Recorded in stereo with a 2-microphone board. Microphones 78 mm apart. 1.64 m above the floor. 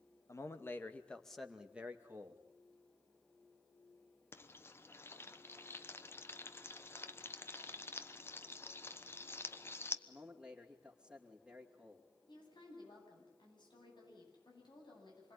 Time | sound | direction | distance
0.3 | a man speaking | 40° left (ahead or behind) | 2 m
4.3 | frying | 30° left (ahead or behind) | 1.2 m
10.1 | a man speaking | 10° right (ahead or behind) | 3 m
12.3 | a woman speaking | 70° left (ahead or behind) | 10 m